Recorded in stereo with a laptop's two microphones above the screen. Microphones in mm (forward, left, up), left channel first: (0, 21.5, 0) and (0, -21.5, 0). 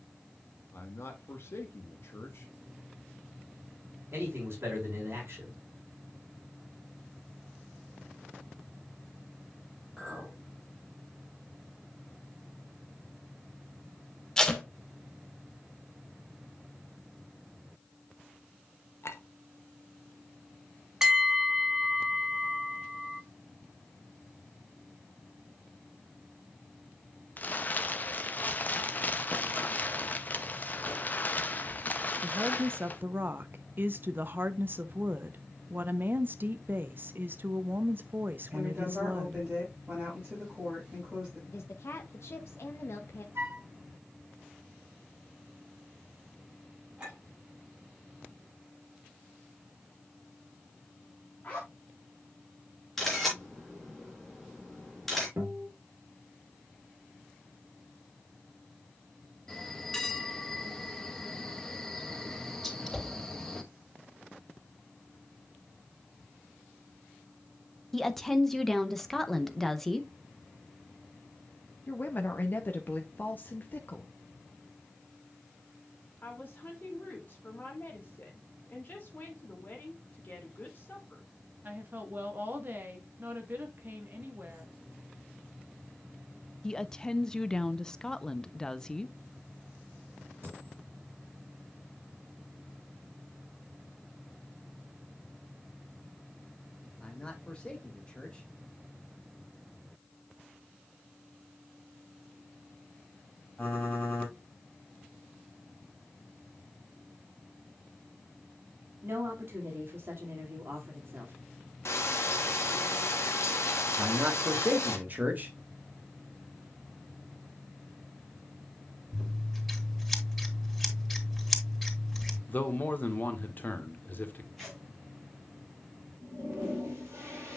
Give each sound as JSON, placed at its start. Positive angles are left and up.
{"t": 0.7, "sound": "a man speaking", "side_deg": 65, "distance_m": 1.3}
{"t": 4.1, "sound": "a man speaking", "side_deg": -60, "distance_m": 4.0}
{"t": 10.0, "sound": "a clink", "side_deg": -10, "distance_m": 4.0}
{"t": 14.4, "sound": "tape being pulled", "side_deg": 15, "distance_m": 0.8}
{"t": 19.0, "sound": "a clink", "side_deg": 70, "distance_m": 0.7}
{"t": 21.0, "sound": "a bell", "side_deg": -15, "distance_m": 1.1}
{"t": 27.4, "sound": "crumpling", "side_deg": 40, "distance_m": 0.6}
{"t": 32.2, "sound": "a woman speaking", "side_deg": -50, "distance_m": 0.6}
{"t": 38.5, "sound": "a woman speaking", "side_deg": -20, "distance_m": 4.5}
{"t": 41.5, "sound": "a woman speaking", "side_deg": 75, "distance_m": 0.8}
{"t": 43.4, "sound": "a flute", "side_deg": -65, "distance_m": 5.0}
{"t": 47.0, "sound": "a clink", "side_deg": -20, "distance_m": 5.0}
{"t": 51.4, "sound": "a zipper", "side_deg": 30, "distance_m": 3.0}
{"t": 53.0, "sound": "a camera shutter", "side_deg": 5, "distance_m": 3.5}
{"t": 55.4, "sound": "a guitar", "side_deg": -70, "distance_m": 3.0}
{"t": 59.5, "sound": "a bell", "side_deg": 10, "distance_m": 1.1}
{"t": 62.6, "sound": "a gunshot", "side_deg": 5, "distance_m": 2.0}
{"t": 67.9, "sound": "a woman speaking", "side_deg": 10, "distance_m": 0.6}
{"t": 71.9, "sound": "a woman speaking", "side_deg": 45, "distance_m": 0.7}
{"t": 76.2, "sound": "a woman speaking", "side_deg": 45, "distance_m": 2.5}
{"t": 81.6, "sound": "a woman speaking", "side_deg": -45, "distance_m": 1.4}
{"t": 86.6, "sound": "a woman speaking", "side_deg": 15, "distance_m": 0.5}
{"t": 90.4, "sound": "a dropped coin", "side_deg": -50, "distance_m": 4.0}
{"t": 97.0, "sound": "a man speaking", "side_deg": 25, "distance_m": 1.6}
{"t": 103.6, "sound": "typing on a keyboard", "side_deg": 30, "distance_m": 3.5}
{"t": 109.0, "sound": "a woman speaking", "side_deg": -60, "distance_m": 2.0}
{"t": 111.8, "sound": "frying", "side_deg": 80, "distance_m": 1.1}
{"t": 114.0, "sound": "a man speaking", "side_deg": -40, "distance_m": 1.2}
{"t": 119.1, "sound": "scissors", "side_deg": 0, "distance_m": 2.0}
{"t": 122.5, "sound": "a man speaking", "side_deg": 45, "distance_m": 1.3}
{"t": 124.6, "sound": "tearing paper", "side_deg": 5, "distance_m": 3.5}
{"t": 126.2, "sound": "a toilet flushing", "side_deg": -60, "distance_m": 5.0}